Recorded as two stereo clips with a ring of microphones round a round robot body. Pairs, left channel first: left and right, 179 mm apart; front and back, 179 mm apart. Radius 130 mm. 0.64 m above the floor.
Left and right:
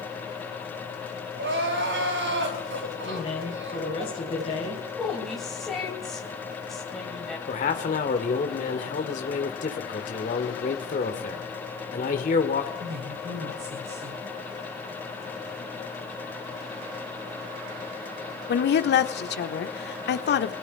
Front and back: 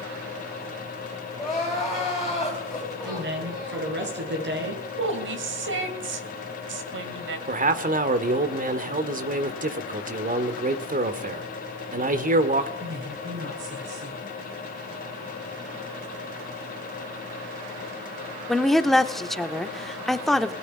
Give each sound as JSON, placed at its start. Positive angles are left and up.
{"t": 1.4, "sound": "crying", "azimuth_deg": -90, "distance_m": 5.5}
{"t": 3.0, "sound": "a woman speaking", "azimuth_deg": 160, "distance_m": 8.5}
{"t": 5.0, "sound": "a woman speaking", "azimuth_deg": 180, "distance_m": 3.0}
{"t": 7.5, "sound": "a man speaking", "azimuth_deg": 140, "distance_m": 2.0}
{"t": 12.8, "sound": "a woman speaking", "azimuth_deg": -135, "distance_m": 3.5}
{"t": 18.5, "sound": "a woman speaking", "azimuth_deg": 90, "distance_m": 1.6}